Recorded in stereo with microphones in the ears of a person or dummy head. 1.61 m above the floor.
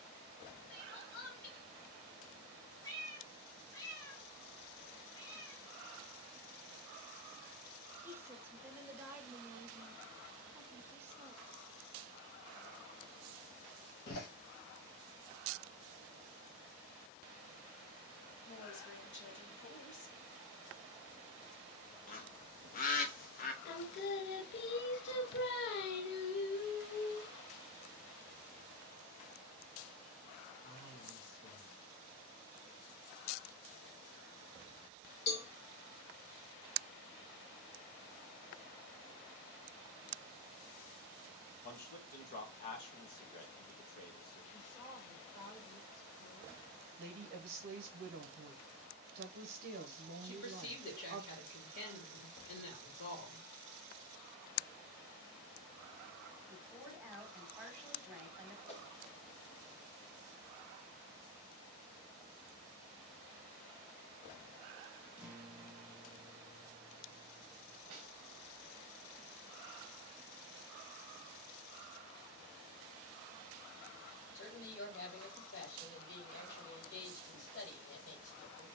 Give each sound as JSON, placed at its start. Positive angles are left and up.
{"t": 0.7, "sound": "crying", "side_deg": 60, "distance_m": 2.0}
{"t": 2.8, "sound": "a cat meowing", "side_deg": 15, "distance_m": 0.9}
{"t": 8.0, "sound": "a woman speaking", "side_deg": -10, "distance_m": 0.8}
{"t": 14.1, "sound": "a door slam", "side_deg": 50, "distance_m": 1.4}
{"t": 18.5, "sound": "a woman speaking", "side_deg": 55, "distance_m": 1.8}
{"t": 22.1, "sound": "a bird", "side_deg": 45, "distance_m": 0.7}
{"t": 23.6, "sound": "singing", "side_deg": 60, "distance_m": 0.6}
{"t": 30.6, "sound": "a man speaking", "side_deg": 50, "distance_m": 1.1}
{"t": 35.3, "sound": "a cowbell", "side_deg": 55, "distance_m": 1.5}
{"t": 41.6, "sound": "a man speaking", "side_deg": 50, "distance_m": 1.1}
{"t": 44.5, "sound": "a woman speaking", "side_deg": 25, "distance_m": 1.7}
{"t": 47.0, "sound": "a woman speaking", "side_deg": -45, "distance_m": 0.7}
{"t": 50.2, "sound": "a woman speaking", "side_deg": 60, "distance_m": 1.9}
{"t": 56.5, "sound": "a woman speaking", "side_deg": 5, "distance_m": 1.8}
{"t": 58.6, "sound": "a whoosh", "side_deg": 60, "distance_m": 1.9}
{"t": 65.2, "sound": "a guitar", "side_deg": -10, "distance_m": 0.8}
{"t": 67.9, "sound": "a snare drum", "side_deg": -35, "distance_m": 1.1}
{"t": 74.3, "sound": "a woman speaking", "side_deg": 65, "distance_m": 2.5}